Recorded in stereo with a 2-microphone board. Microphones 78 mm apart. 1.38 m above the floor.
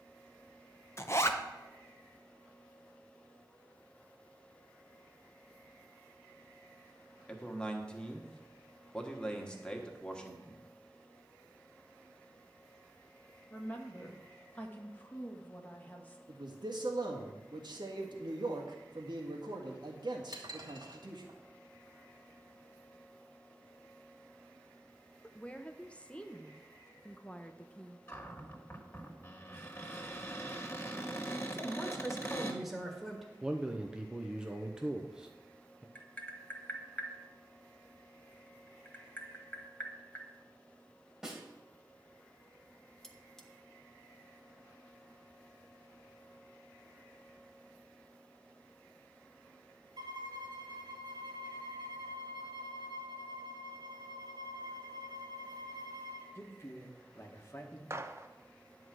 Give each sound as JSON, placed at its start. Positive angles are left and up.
{"t": 1.0, "sound": "a zipper", "side_deg": 35, "distance_m": 0.8}
{"t": 7.3, "sound": "a man speaking", "side_deg": 10, "distance_m": 1.5}
{"t": 13.5, "sound": "a woman speaking", "side_deg": 20, "distance_m": 1.7}
{"t": 16.3, "sound": "a man speaking", "side_deg": -70, "distance_m": 1.7}
{"t": 20.3, "sound": "dishes clattering", "side_deg": -70, "distance_m": 2.0}
{"t": 25.2, "sound": "a woman speaking", "side_deg": 15, "distance_m": 0.7}
{"t": 28.1, "sound": "a cupboard door", "side_deg": 30, "distance_m": 1.6}
{"t": 31.5, "sound": "a man speaking", "side_deg": 0, "distance_m": 1.5}
{"t": 33.4, "sound": "a man speaking", "side_deg": -10, "distance_m": 0.7}
{"t": 36.0, "sound": "tapping", "side_deg": 20, "distance_m": 1.2}
{"t": 41.2, "sound": "a snare drum", "side_deg": -5, "distance_m": 2.5}
{"t": 43.0, "sound": "cutlery clinking", "side_deg": 10, "distance_m": 1.0}
{"t": 50.0, "sound": "a violin", "side_deg": -60, "distance_m": 1.6}
{"t": 56.4, "sound": "a man speaking", "side_deg": 35, "distance_m": 1.6}
{"t": 57.9, "sound": "a gunshot", "side_deg": -35, "distance_m": 0.6}